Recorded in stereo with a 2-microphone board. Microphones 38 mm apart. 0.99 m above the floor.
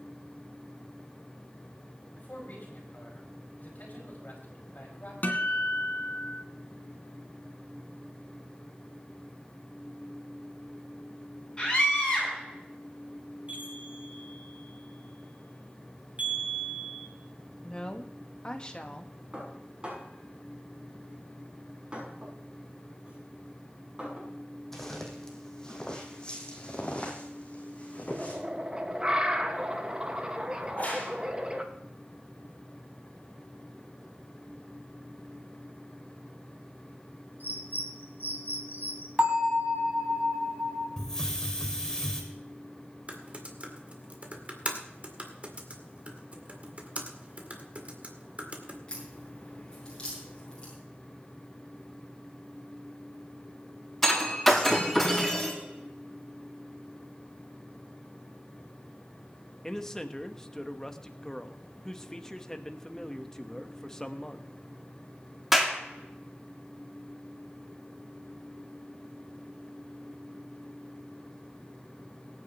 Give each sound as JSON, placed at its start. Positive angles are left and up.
{"t": 2.1, "sound": "a man speaking", "side_deg": 45, "distance_m": 5.5}
{"t": 5.2, "sound": "a guitar", "side_deg": 45, "distance_m": 1.8}
{"t": 11.6, "sound": "a scream", "side_deg": 20, "distance_m": 9.0}
{"t": 13.5, "sound": "a chime", "side_deg": -35, "distance_m": 5.5}
{"t": 17.6, "sound": "a woman speaking", "side_deg": 25, "distance_m": 1.5}
{"t": 19.3, "sound": "dishes clattering", "side_deg": -30, "distance_m": 6.5}
{"t": 24.7, "sound": "footsteps", "side_deg": 5, "distance_m": 3.0}
{"t": 28.1, "sound": "a bird", "side_deg": -25, "distance_m": 1.4}
{"t": 30.6, "sound": "a crack", "side_deg": 40, "distance_m": 7.0}
{"t": 37.4, "sound": "a bird", "side_deg": -60, "distance_m": 2.5}
{"t": 39.2, "sound": "a bell", "side_deg": -40, "distance_m": 2.5}
{"t": 41.0, "sound": "a hiss", "side_deg": 15, "distance_m": 2.5}
{"t": 43.1, "sound": "typing on a keyboard", "side_deg": -35, "distance_m": 2.0}
{"t": 48.9, "sound": "a crack", "side_deg": 25, "distance_m": 6.5}
{"t": 54.0, "sound": "breaking glass", "side_deg": 0, "distance_m": 6.0}
{"t": 59.6, "sound": "a man speaking", "side_deg": 15, "distance_m": 1.1}
{"t": 65.5, "sound": "a clap", "side_deg": -5, "distance_m": 2.5}